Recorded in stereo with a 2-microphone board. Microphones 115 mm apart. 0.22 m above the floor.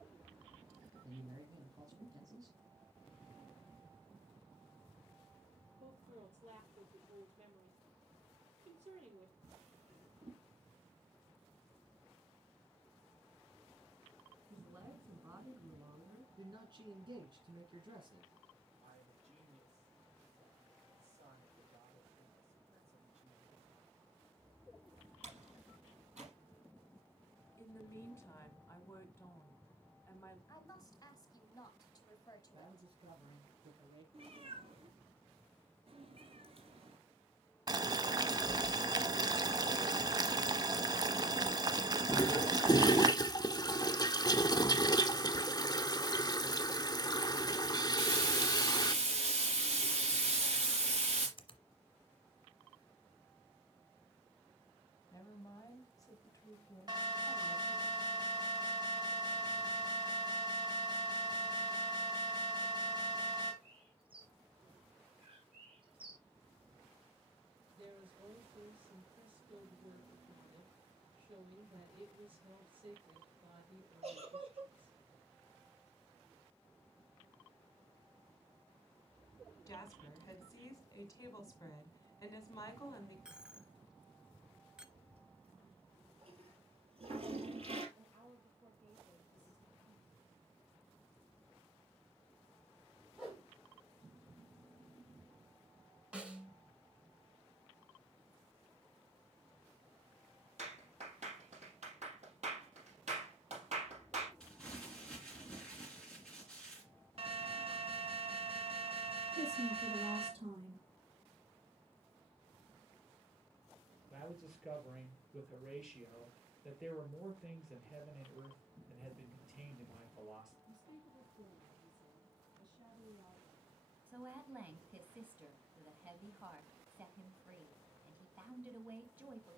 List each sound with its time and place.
1.0 s a man speaking: 35° right (ahead or behind), 1.7 m
5.8 s a woman speaking: 75° right (ahead or behind), 4.5 m
9.4 s a drawer: 75° right (ahead or behind), 4.5 m
14.5 s a woman speaking: 25° right (ahead or behind), 2 m
16.4 s a man speaking: 45° right (ahead or behind), 2 m
18.8 s a man speaking: 75° right (ahead or behind), 5.5 m
25.2 s a door slam: 80° right, 6 m
27.6 s a woman speaking: 20° left (ahead or behind), 1.3 m
30.5 s a woman speaking: 35° left (ahead or behind), 1.3 m
32.5 s a man speaking: 55° right (ahead or behind), 3 m
34.1 s a cat meowing: 55° right (ahead or behind), 1.9 m
37.7 s boiling: 35° right (ahead or behind), 0.6 m
42.1 s a toilet flushing: 35° left (ahead or behind), 0.6 m
48.0 s frying: 65° right (ahead or behind), 4 m
51.4 s a finger snap: 45° left (ahead or behind), 1.1 m
55.1 s a woman speaking: 30° left (ahead or behind), 1.5 m
56.9 s an alarm: 35° right (ahead or behind), 3 m
63.6 s a bird: 50° right (ahead or behind), 3 m
67.7 s a woman speaking: 50° right (ahead or behind), 4 m
74.0 s a giggle: 65° right (ahead or behind), 3 m
79.7 s a woman speaking: 30° left (ahead or behind), 1.8 m
83.2 s a dropped coin: 10° right (ahead or behind), 0.6 m
85.0 s a toilet flushing: 60° right (ahead or behind), 1.6 m
88.0 s a woman speaking: 75° right (ahead or behind), 5 m
93.2 s a whoosh: 5° right (ahead or behind), 3.5 m
96.1 s a snare drum: 10° right (ahead or behind), 1.1 m
100.6 s a clap: 80° right, 5 m
104.4 s crumpling: 5° left (ahead or behind), 3 m
107.2 s an alarm: 60° right (ahead or behind), 1.5 m
109.3 s a woman speaking: 60° right (ahead or behind), 4 m
114.1 s a man speaking: 5° right (ahead or behind), 4 m
120.7 s a woman speaking: 35° right (ahead or behind), 3.5 m
124.1 s a woman speaking: 15° right (ahead or behind), 1.1 m